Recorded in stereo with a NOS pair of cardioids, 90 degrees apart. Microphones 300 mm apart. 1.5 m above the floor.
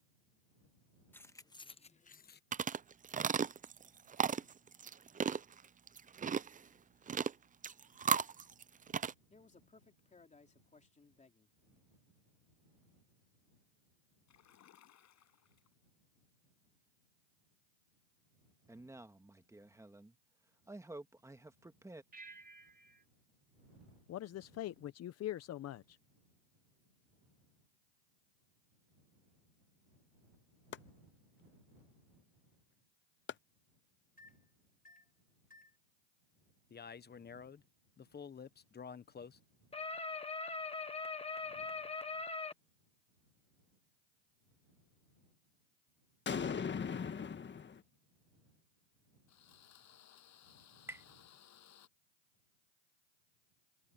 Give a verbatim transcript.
Here was a perfect paradise of question begging. And now, my dear Helen, I hope I have prepared... What is this fate which you fear so much? The eyes were narrowed, the full lips drawn close.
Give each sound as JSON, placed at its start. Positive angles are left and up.
{"t": 1.1, "sound": "keys jangling", "azimuth_deg": 5}
{"t": 2.5, "sound": "chewing", "azimuth_deg": -30}
{"t": 9.3, "sound": "a man speaking", "azimuth_deg": 25}
{"t": 14.3, "sound": "a splash", "azimuth_deg": 70}
{"t": 18.7, "sound": "a man speaking", "azimuth_deg": -10}
{"t": 22.1, "sound": "a bell", "azimuth_deg": -30}
{"t": 24.1, "sound": "a man speaking", "azimuth_deg": 60}
{"t": 30.7, "sound": "chopping", "azimuth_deg": 40}
{"t": 34.2, "sound": "a microwave", "azimuth_deg": 30}
{"t": 36.7, "sound": "a man speaking", "azimuth_deg": 35}
{"t": 39.7, "sound": "a scream", "azimuth_deg": 20}
{"t": 46.3, "sound": "an explosion", "azimuth_deg": 40}
{"t": 49.3, "sound": "sawing", "azimuth_deg": 70}
{"t": 50.9, "sound": "tapping", "azimuth_deg": -10}